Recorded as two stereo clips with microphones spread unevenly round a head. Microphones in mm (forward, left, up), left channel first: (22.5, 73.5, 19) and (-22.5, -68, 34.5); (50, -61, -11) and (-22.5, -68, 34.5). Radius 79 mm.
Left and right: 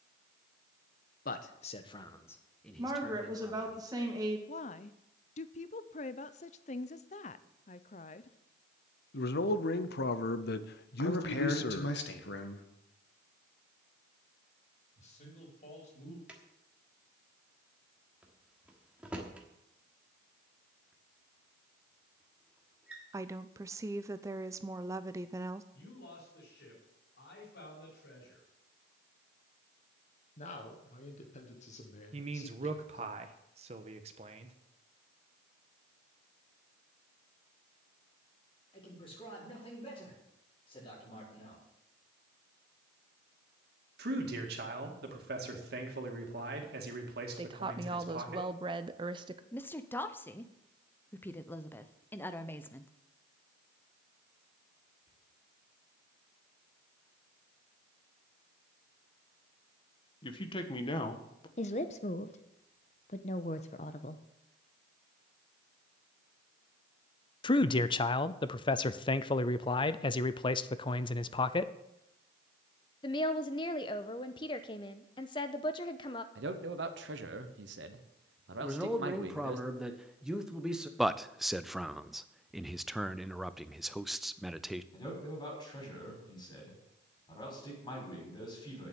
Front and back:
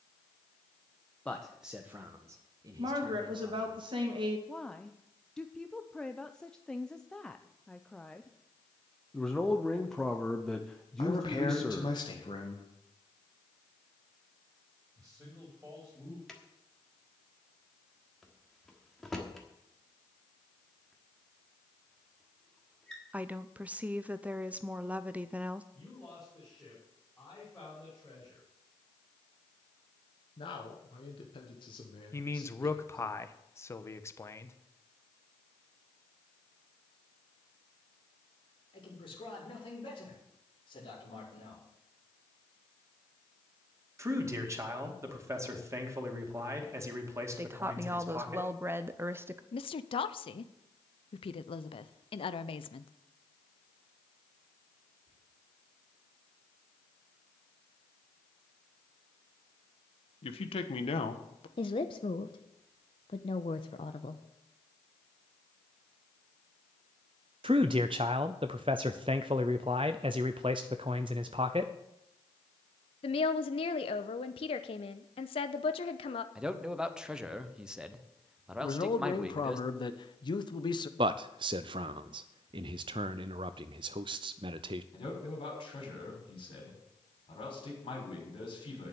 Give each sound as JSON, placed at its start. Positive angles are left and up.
{"t": 1.2, "sound": "a man speaking", "azimuth_deg": 105, "distance_m": 0.9}
{"t": 2.8, "sound": "a woman speaking", "azimuth_deg": -175, "distance_m": 2.5}
{"t": 4.5, "sound": "a woman speaking", "azimuth_deg": 115, "distance_m": 0.5}
{"t": 9.1, "sound": "a man speaking", "azimuth_deg": 90, "distance_m": 0.9}
{"t": 11.0, "sound": "a man speaking", "azimuth_deg": 60, "distance_m": 1.7}
{"t": 15.0, "sound": "a man speaking", "azimuth_deg": 115, "distance_m": 3.5}
{"t": 16.3, "sound": "a drawer", "azimuth_deg": -170, "distance_m": 1.3}
{"t": 23.1, "sound": "a woman speaking", "azimuth_deg": -165, "distance_m": 0.5}
{"t": 25.7, "sound": "a man speaking", "azimuth_deg": 95, "distance_m": 4.5}
{"t": 30.4, "sound": "a man speaking", "azimuth_deg": 25, "distance_m": 1.3}
{"t": 32.1, "sound": "a man speaking", "azimuth_deg": -65, "distance_m": 1.0}
{"t": 38.7, "sound": "a man speaking", "azimuth_deg": 15, "distance_m": 5.0}
{"t": 44.0, "sound": "a man speaking", "azimuth_deg": -130, "distance_m": 2.0}
{"t": 47.4, "sound": "a woman speaking", "azimuth_deg": -160, "distance_m": 0.7}
{"t": 49.5, "sound": "a woman speaking", "azimuth_deg": -5, "distance_m": 0.7}
{"t": 55.1, "sound": "whispering", "azimuth_deg": 25, "distance_m": 4.5}
{"t": 60.2, "sound": "a man speaking", "azimuth_deg": 10, "distance_m": 1.2}
{"t": 61.6, "sound": "a woman speaking", "azimuth_deg": 55, "distance_m": 0.7}
{"t": 67.4, "sound": "a man speaking", "azimuth_deg": 135, "distance_m": 0.6}
{"t": 73.0, "sound": "a woman speaking", "azimuth_deg": 20, "distance_m": 0.7}
{"t": 76.3, "sound": "a man speaking", "azimuth_deg": -95, "distance_m": 1.1}
{"t": 78.6, "sound": "a man speaking", "azimuth_deg": -20, "distance_m": 1.1}
{"t": 81.0, "sound": "a man speaking", "azimuth_deg": 165, "distance_m": 0.5}
{"t": 84.9, "sound": "a man speaking", "azimuth_deg": 10, "distance_m": 6.0}